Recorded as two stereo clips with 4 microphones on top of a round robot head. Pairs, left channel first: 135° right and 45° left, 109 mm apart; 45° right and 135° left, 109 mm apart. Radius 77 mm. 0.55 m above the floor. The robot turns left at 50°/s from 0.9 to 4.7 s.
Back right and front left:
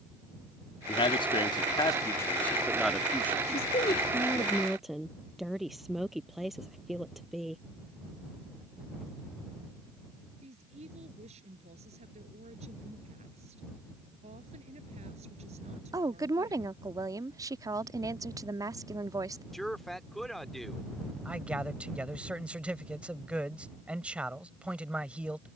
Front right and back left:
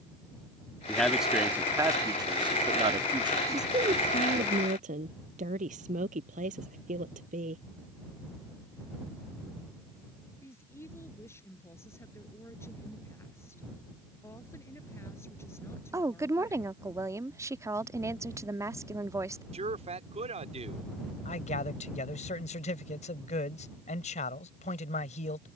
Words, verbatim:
He had experience with past futures, but not a future. He's really proud of Milton. Dirty, smoky places feel it to be. These evil wish impulses have their origin in the past, often in a past which is not... Oh, good morning, Uncle William, she called in answer to the masculine voice. Sure, fat could I do? I gathered together certain certificates of goods and chattels, pointed my heel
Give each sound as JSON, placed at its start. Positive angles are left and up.
{"t": 0.9, "sound": "a man speaking", "azimuth_deg": -125}
{"t": 3.5, "sound": "a woman speaking", "azimuth_deg": -165}
{"t": 10.4, "sound": "a woman speaking", "azimuth_deg": 20}
{"t": 15.9, "sound": "a woman speaking", "azimuth_deg": 85}
{"t": 19.5, "sound": "a man speaking", "azimuth_deg": 140}
{"t": 21.2, "sound": "a man speaking", "azimuth_deg": -35}